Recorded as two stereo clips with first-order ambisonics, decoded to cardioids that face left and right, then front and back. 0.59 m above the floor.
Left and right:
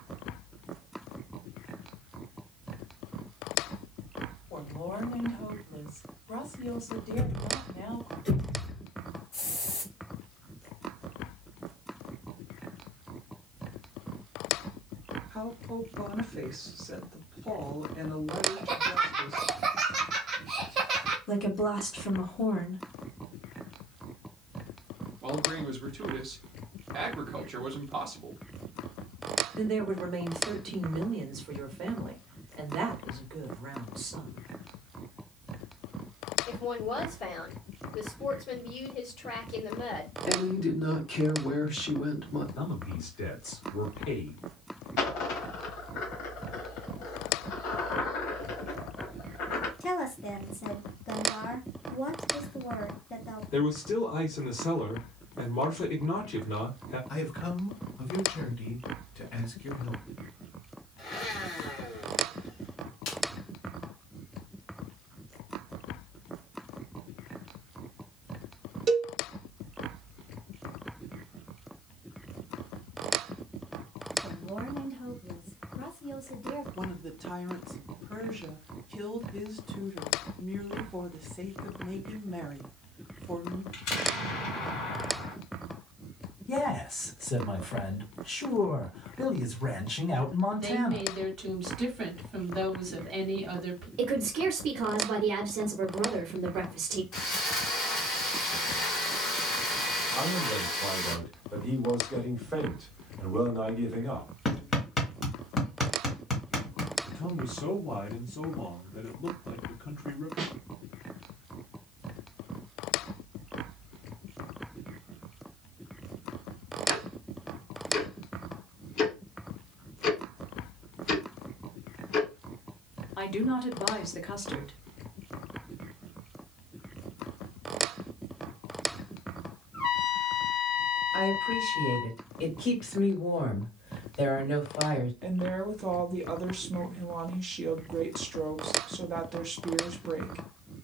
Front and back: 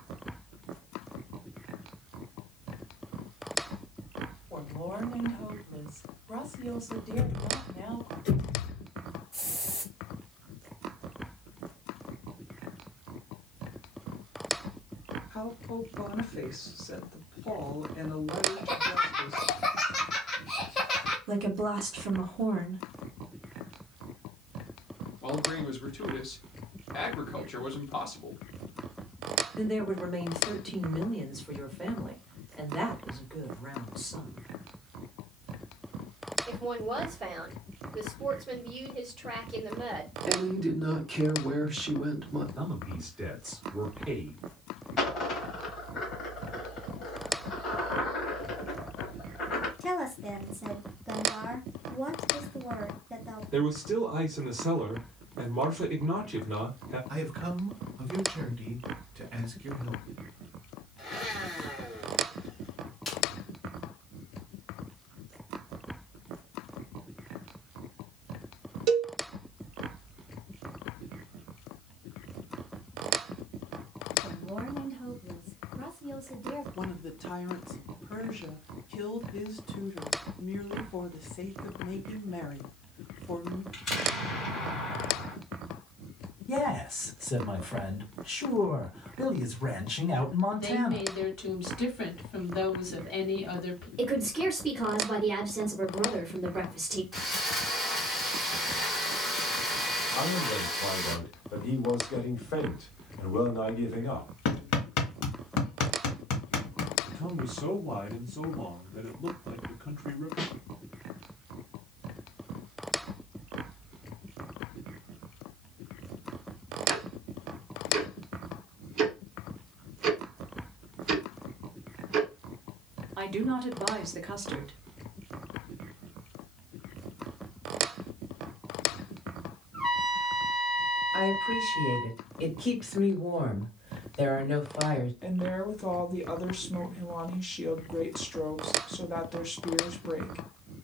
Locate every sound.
4.5 s a woman speaking: 75° left, 1.8 m
7.2 s a thud: 15° left, 1.1 m
9.3 s a hiss: 75° left, 2 m
15.3 s a woman speaking: 15° right, 1.4 m
18.6 s laughter: 55° right, 1.3 m
21.3 s a woman speaking: 145° left, 1.4 m
25.2 s a man speaking: 40° right, 0.9 m
29.6 s a woman speaking: 90° right, 1.1 m
36.5 s a woman speaking: 105° left, 1.5 m
40.3 s a woman speaking: 110° left, 0.9 m
42.5 s a man speaking: 90° left, 1.7 m
45.0 s a dropped coin: 60° left, 1.1 m
49.8 s a woman speaking: 90° left, 0.8 m
53.5 s a man speaking: 95° left, 1.6 m
57.1 s a man speaking: 135° left, 1.6 m
61.0 s a blender: 55° left, 1.8 m
63.1 s a snare drum: 65° left, 0.7 m
68.9 s a cowbell: 150° right, 0.5 m
74.2 s a woman speaking: 135° left, 1.9 m
76.8 s a woman speaking: 5° right, 0.8 m
83.7 s an explosion: 70° left, 1.9 m
86.5 s a man speaking: 50° left, 1.6 m
90.5 s a woman speaking: 20° right, 1.5 m
94.0 s a woman speaking: 100° right, 0.9 m
97.1 s sawing: 90° left, 1.8 m
100.2 s a man speaking: 5° left, 1.5 m
104.5 s hammering: 20° left, 0.9 m
107.1 s a man speaking: 85° left, 0.9 m
110.4 s a snare drum: 55° right, 1.0 m
116.9 s ticking: 125° left, 0.9 m
123.2 s a woman speaking: 145° left, 0.8 m
129.7 s a trumpet: 80° left, 1.6 m
131.1 s a woman speaking: 80° left, 2 m
135.2 s a woman speaking: 55° right, 0.6 m